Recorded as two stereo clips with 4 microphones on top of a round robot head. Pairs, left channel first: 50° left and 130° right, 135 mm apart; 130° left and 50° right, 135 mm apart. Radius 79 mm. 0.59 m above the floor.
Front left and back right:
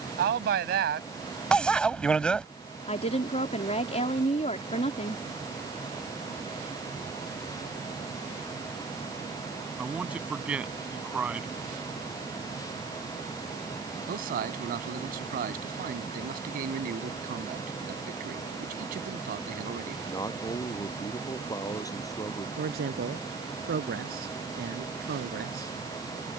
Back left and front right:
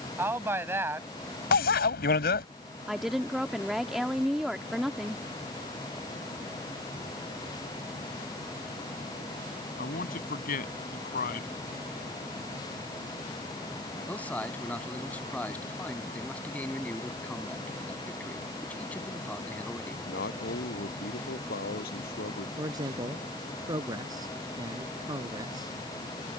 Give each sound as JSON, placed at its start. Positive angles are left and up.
{"t": 0.2, "sound": "a woman speaking", "azimuth_deg": -125}
{"t": 1.5, "sound": "a bicycle bell", "azimuth_deg": 135}
{"t": 2.9, "sound": "a woman speaking", "azimuth_deg": 35}
{"t": 9.8, "sound": "a man speaking", "azimuth_deg": 150}
{"t": 14.1, "sound": "a man speaking", "azimuth_deg": -150}
{"t": 20.1, "sound": "a man speaking", "azimuth_deg": 115}
{"t": 22.6, "sound": "a man speaking", "azimuth_deg": -115}